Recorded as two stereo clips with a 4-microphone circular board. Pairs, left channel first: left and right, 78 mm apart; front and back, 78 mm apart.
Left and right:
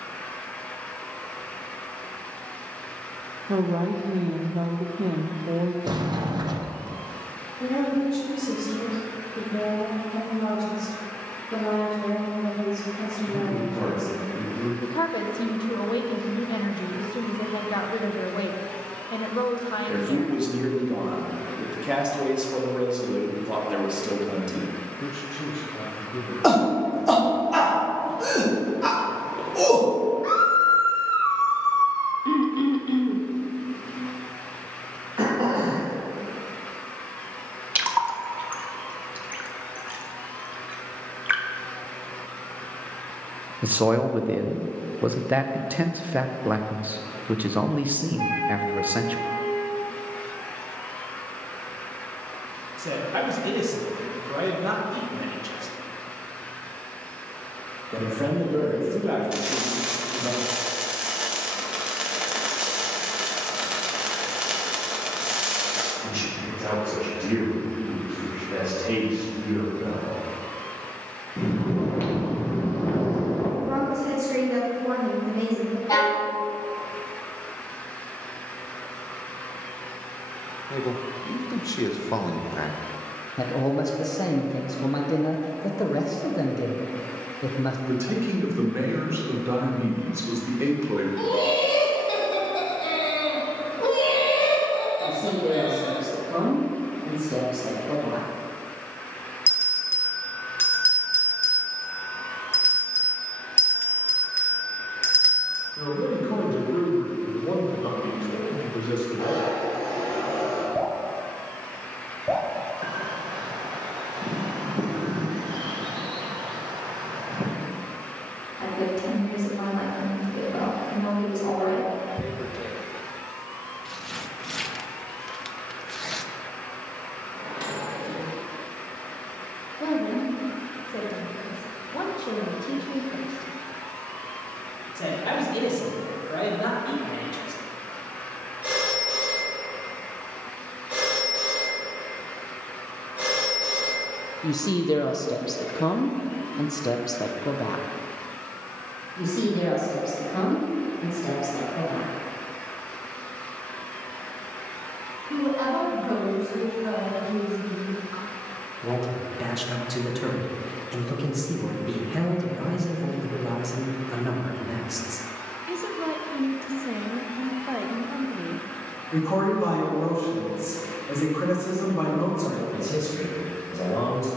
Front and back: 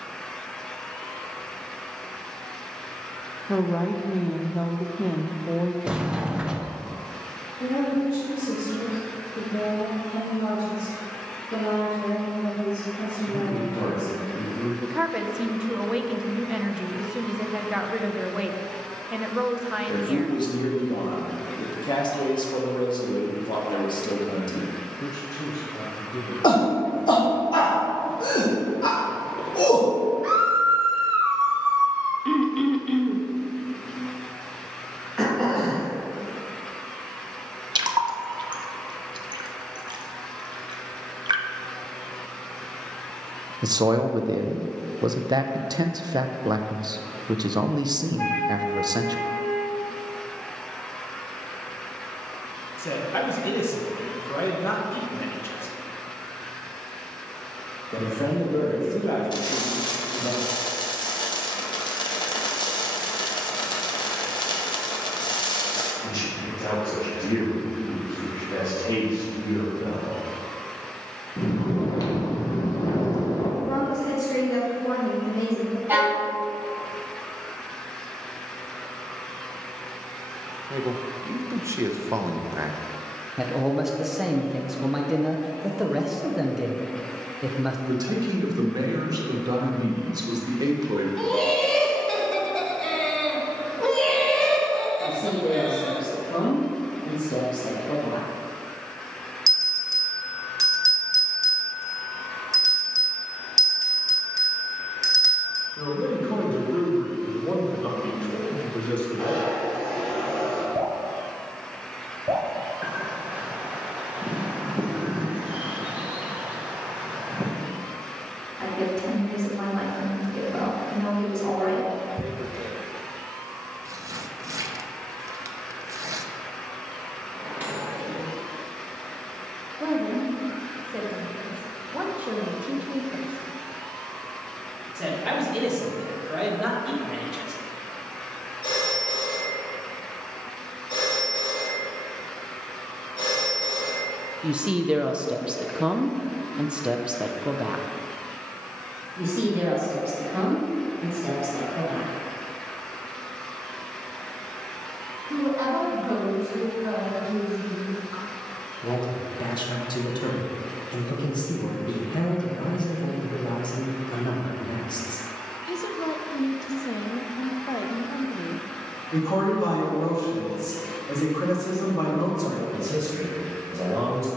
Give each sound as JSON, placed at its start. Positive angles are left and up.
{"t": 3.5, "sound": "a woman speaking", "azimuth_deg": -80, "distance_m": 0.5}
{"t": 5.8, "sound": "a sliding door", "azimuth_deg": -100, "distance_m": 0.5}
{"t": 7.6, "sound": "a woman speaking", "azimuth_deg": 15, "distance_m": 2.5}
{"t": 13.3, "sound": "a man speaking", "azimuth_deg": -5, "distance_m": 1.7}
{"t": 14.8, "sound": "a woman speaking", "azimuth_deg": 100, "distance_m": 0.7}
{"t": 19.9, "sound": "a man speaking", "azimuth_deg": -15, "distance_m": 1.5}
{"t": 25.0, "sound": "a man speaking", "azimuth_deg": 35, "distance_m": 1.0}
{"t": 26.4, "sound": "a shout", "azimuth_deg": 0, "distance_m": 1.3}
{"t": 30.2, "sound": "a scream", "azimuth_deg": 105, "distance_m": 1.6}
{"t": 32.2, "sound": "throat clearing", "azimuth_deg": 80, "distance_m": 0.7}
{"t": 35.2, "sound": "throat clearing", "azimuth_deg": -85, "distance_m": 2.5}
{"t": 37.8, "sound": "a splash", "azimuth_deg": -160, "distance_m": 0.6}
{"t": 43.6, "sound": "a man speaking", "azimuth_deg": -155, "distance_m": 0.5}
{"t": 48.2, "sound": "a flute", "azimuth_deg": -70, "distance_m": 1.5}
{"t": 52.8, "sound": "a man speaking", "azimuth_deg": -55, "distance_m": 1.3}
{"t": 57.9, "sound": "a man speaking", "azimuth_deg": -35, "distance_m": 2.0}
{"t": 59.3, "sound": "frying", "azimuth_deg": -15, "distance_m": 1.1}
{"t": 66.0, "sound": "a man speaking", "azimuth_deg": -30, "distance_m": 2.0}
{"t": 71.4, "sound": "snoring", "azimuth_deg": 35, "distance_m": 1.4}
{"t": 73.6, "sound": "a woman speaking", "azimuth_deg": -40, "distance_m": 1.2}
{"t": 75.9, "sound": "a violin", "azimuth_deg": 120, "distance_m": 2.0}
{"t": 80.7, "sound": "a man speaking", "azimuth_deg": 130, "distance_m": 0.7}
{"t": 83.4, "sound": "a man speaking", "azimuth_deg": 95, "distance_m": 0.7}
{"t": 87.9, "sound": "a man speaking", "azimuth_deg": -145, "distance_m": 1.3}
{"t": 91.2, "sound": "laughter", "azimuth_deg": 80, "distance_m": 1.4}
{"t": 95.0, "sound": "a woman speaking", "azimuth_deg": -25, "distance_m": 1.3}
{"t": 99.5, "sound": "a bell", "azimuth_deg": 145, "distance_m": 1.0}
{"t": 105.8, "sound": "a man speaking", "azimuth_deg": 75, "distance_m": 1.7}
{"t": 109.2, "sound": "a zipper", "azimuth_deg": 75, "distance_m": 2.5}
{"t": 110.8, "sound": "dripping", "azimuth_deg": -175, "distance_m": 1.4}
{"t": 112.8, "sound": "a bird", "azimuth_deg": -110, "distance_m": 0.9}
{"t": 118.6, "sound": "a woman speaking", "azimuth_deg": 80, "distance_m": 3.0}
{"t": 122.2, "sound": "tearing paper", "azimuth_deg": 175, "distance_m": 0.5}
{"t": 127.3, "sound": "a microwave", "azimuth_deg": -115, "distance_m": 1.8}
{"t": 129.8, "sound": "a woman speaking", "azimuth_deg": 110, "distance_m": 1.2}
{"t": 134.9, "sound": "a man speaking", "azimuth_deg": 100, "distance_m": 2.0}
{"t": 138.6, "sound": "a phone ringing", "azimuth_deg": -15, "distance_m": 1.6}
{"t": 144.4, "sound": "a woman speaking", "azimuth_deg": 105, "distance_m": 0.6}
{"t": 149.2, "sound": "a woman speaking", "azimuth_deg": 115, "distance_m": 2.0}
{"t": 155.3, "sound": "a woman speaking", "azimuth_deg": -130, "distance_m": 2.5}
{"t": 158.8, "sound": "a man speaking", "azimuth_deg": -5, "distance_m": 1.4}
{"t": 165.7, "sound": "a woman speaking", "azimuth_deg": -30, "distance_m": 0.7}
{"t": 169.1, "sound": "a man speaking", "azimuth_deg": 40, "distance_m": 2.0}
{"t": 172.7, "sound": "a man speaking", "azimuth_deg": 125, "distance_m": 1.7}